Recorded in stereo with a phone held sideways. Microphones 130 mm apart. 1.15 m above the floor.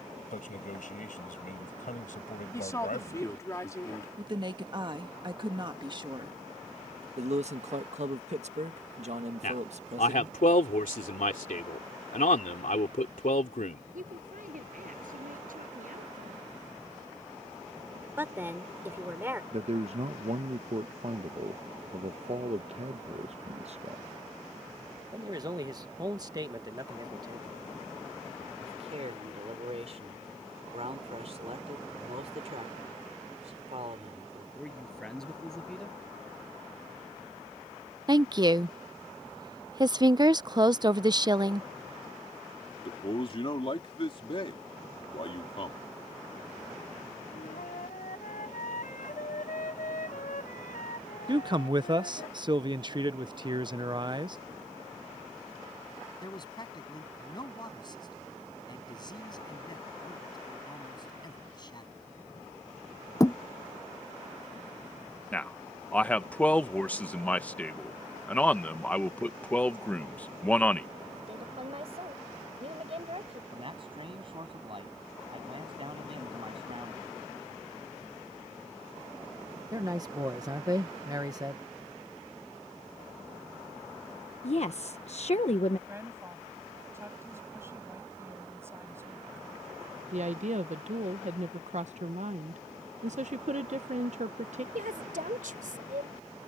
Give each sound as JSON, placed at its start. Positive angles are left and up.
{"t": 0.3, "sound": "a man speaking", "side_deg": 80}
{"t": 2.5, "sound": "a woman speaking", "side_deg": 25}
{"t": 4.2, "sound": "a woman speaking", "side_deg": -35}
{"t": 7.2, "sound": "a man speaking", "side_deg": -60}
{"t": 9.4, "sound": "a man speaking", "side_deg": 85}
{"t": 13.9, "sound": "a woman speaking", "side_deg": -85}
{"t": 18.2, "sound": "a woman speaking", "side_deg": -15}
{"t": 19.5, "sound": "a man speaking", "side_deg": -55}
{"t": 25.1, "sound": "a man speaking", "side_deg": -30}
{"t": 28.6, "sound": "a man speaking", "side_deg": -50}
{"t": 34.5, "sound": "a man speaking", "side_deg": 5}
{"t": 38.1, "sound": "a woman speaking", "side_deg": -30}
{"t": 42.9, "sound": "a man speaking", "side_deg": 45}
{"t": 47.3, "sound": "a flute", "side_deg": 85}
{"t": 51.3, "sound": "a man speaking", "side_deg": -35}
{"t": 56.2, "sound": "a man speaking", "side_deg": 35}
{"t": 63.2, "sound": "a thud", "side_deg": 25}
{"t": 65.3, "sound": "a man speaking", "side_deg": 10}
{"t": 71.3, "sound": "a woman speaking", "side_deg": -50}
{"t": 73.5, "sound": "a man speaking", "side_deg": -40}
{"t": 79.7, "sound": "a man speaking", "side_deg": -30}
{"t": 84.4, "sound": "a woman speaking", "side_deg": 55}
{"t": 85.9, "sound": "a woman speaking", "side_deg": -20}
{"t": 90.1, "sound": "a woman speaking", "side_deg": -60}
{"t": 94.8, "sound": "a woman speaking", "side_deg": -85}